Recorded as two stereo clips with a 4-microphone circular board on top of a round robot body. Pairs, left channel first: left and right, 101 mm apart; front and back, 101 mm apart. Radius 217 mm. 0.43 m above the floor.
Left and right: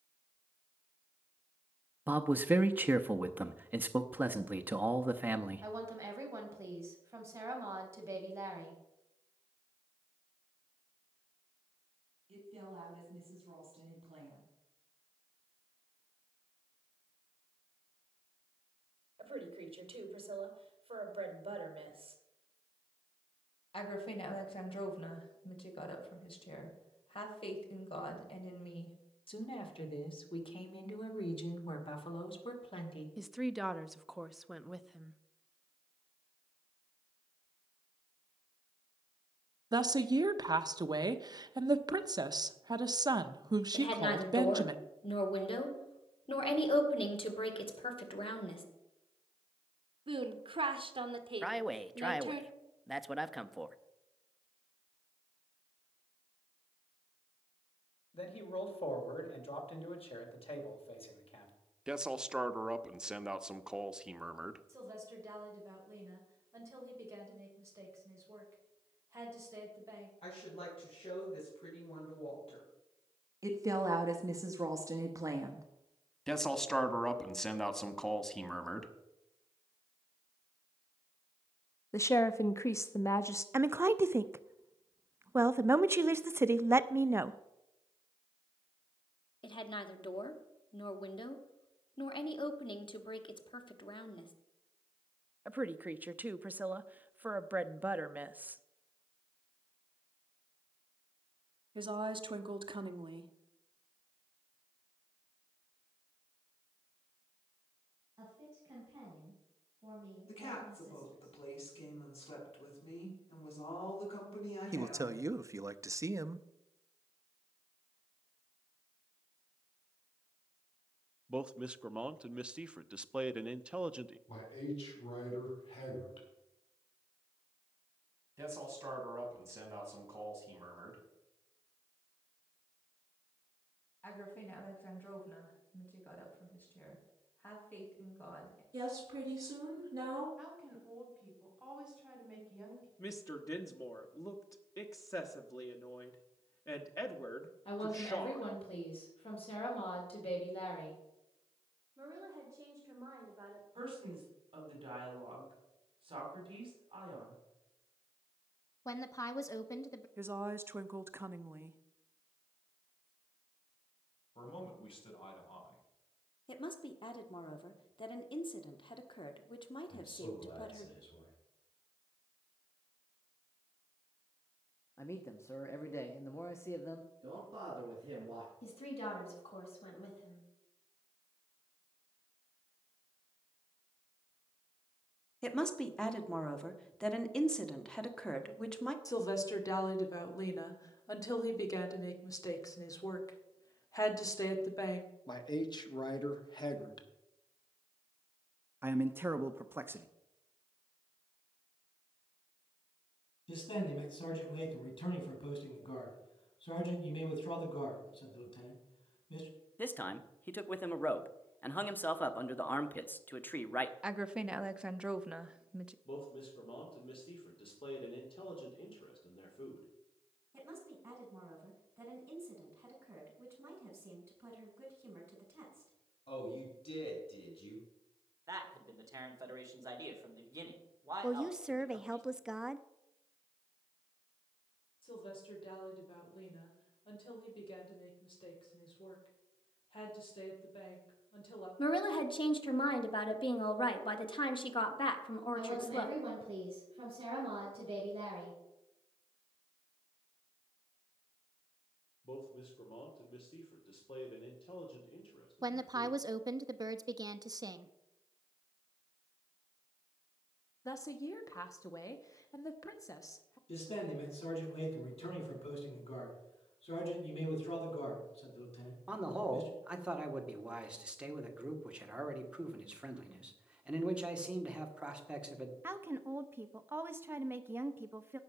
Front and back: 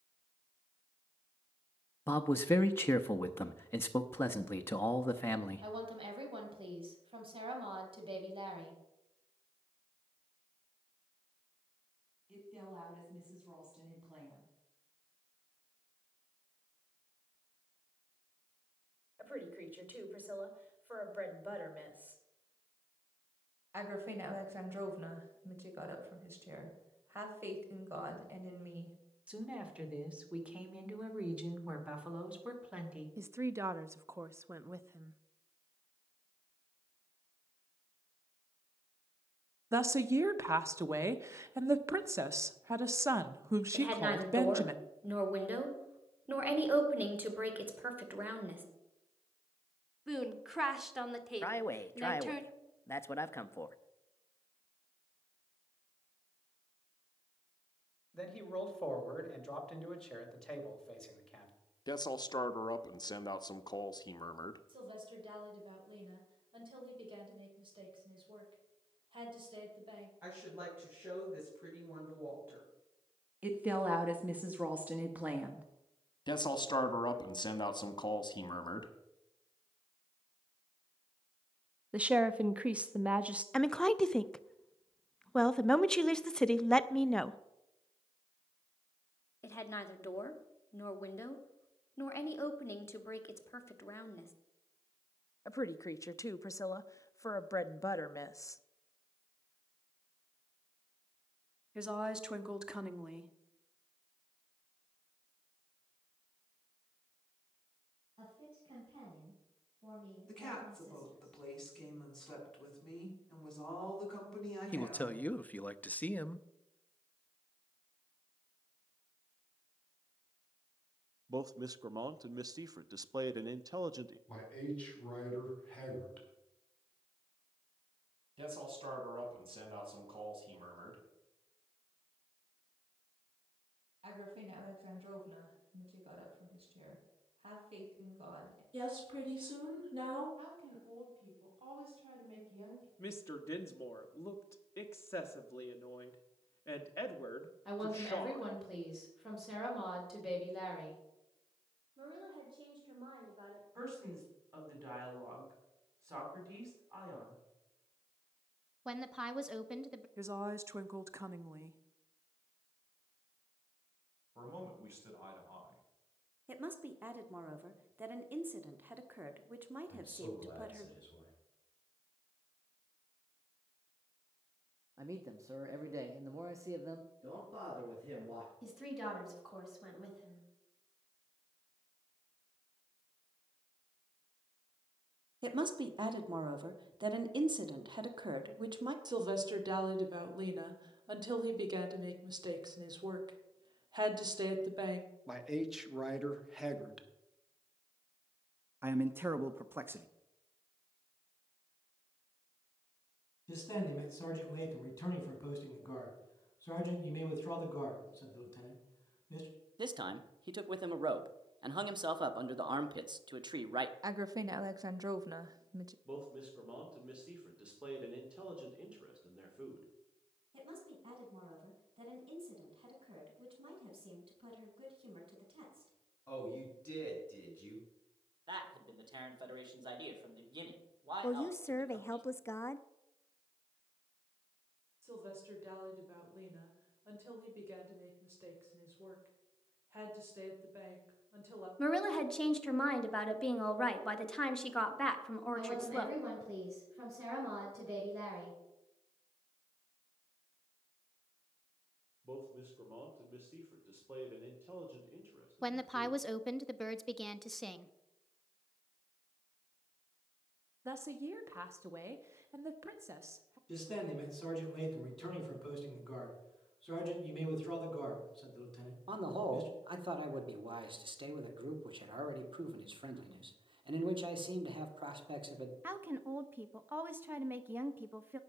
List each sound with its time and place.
2.1 s a man speaking: 35° right, 0.9 m
5.6 s a woman speaking: 155° right, 3 m
12.3 s a woman speaking: 105° right, 6 m
19.2 s a woman speaking: 110° right, 3 m
23.7 s a woman speaking: 115° left, 3 m
29.3 s a woman speaking: 105° left, 2.5 m
33.2 s a woman speaking: 175° right, 0.8 m
39.7 s a woman speaking: 125° right, 1.1 m
43.7 s a woman speaking: 110° left, 2.5 m
50.1 s a woman speaking: 95° right, 1.7 m
51.4 s a man speaking: straight ahead, 0.9 m
58.1 s a man speaking: 85° left, 3 m
61.9 s a man speaking: 10° right, 1.0 m
64.7 s a woman speaking: 150° right, 4 m
70.2 s a woman speaking: 110° left, 4.5 m
73.4 s a woman speaking: 115° right, 1.5 m
76.3 s a man speaking: 5° left, 1.5 m
81.9 s a woman speaking: 115° left, 0.9 m
83.5 s a woman speaking: 75° right, 0.7 m
89.4 s a woman speaking: 60° left, 1.5 m
95.5 s a woman speaking: 30° right, 0.8 m
101.8 s a woman speaking: 100° right, 1.4 m
108.2 s a woman speaking: 150° right, 5.5 m
110.3 s a woman speaking: 85° left, 6.5 m
114.7 s a man speaking: 65° right, 0.8 m
121.3 s a man speaking: 165° right, 0.8 m
124.3 s a man speaking: 75° left, 5.5 m
128.4 s a man speaking: 155° right, 4.5 m
134.0 s a woman speaking: 165° left, 4 m
138.7 s a woman speaking: 145° right, 7 m
140.4 s a woman speaking: 170° right, 4 m
143.0 s a woman speaking: 50° left, 1.3 m
147.7 s a woman speaking: 90° left, 3.5 m
152.0 s a woman speaking: 150° right, 2.5 m
153.8 s a man speaking: 120° right, 6 m
158.8 s a woman speaking: 105° left, 1.4 m
160.2 s a woman speaking: 140° right, 1.1 m
164.3 s a man speaking: 115° left, 3.5 m
166.5 s a woman speaking: 110° left, 1.6 m
169.9 s a man speaking: 75° left, 5 m
175.0 s a man speaking: 140° left, 1.4 m
177.2 s a man speaking: 140° right, 7.5 m
178.6 s a woman speaking: 95° left, 5.5 m
185.4 s a woman speaking: 170° left, 1.9 m
189.1 s a woman speaking: 140° left, 2 m
195.3 s a man speaking: 95° left, 1.7 m
198.8 s a man speaking: 135° right, 0.9 m
203.5 s a man speaking: 65° left, 5 m
209.8 s a man speaking: 155° left, 1.2 m
214.0 s a woman speaking: 165° right, 1.1 m
216.1 s a man speaking: 100° left, 2.5 m
220.5 s a woman speaking: 155° right, 5.5 m
226.3 s a man speaking: 70° left, 6.5 m
228.5 s a man speaking: 145° right, 3 m
231.2 s a woman speaking: 15° right, 0.9 m
235.0 s a woman speaking: 115° left, 2.5 m
241.8 s a woman speaking: 85° left, 1.8 m
245.5 s a woman speaking: 120° right, 8.5 m
252.2 s a man speaking: 110° left, 2 m
255.6 s a woman speaking: 85° right, 1.0 m
260.9 s a woman speaking: 130° left, 1.4 m
263.7 s a man speaking: 85° left, 6.5 m
269.1 s a man speaking: 165° right, 2 m
275.8 s a woman speaking: 135° right, 1.4 m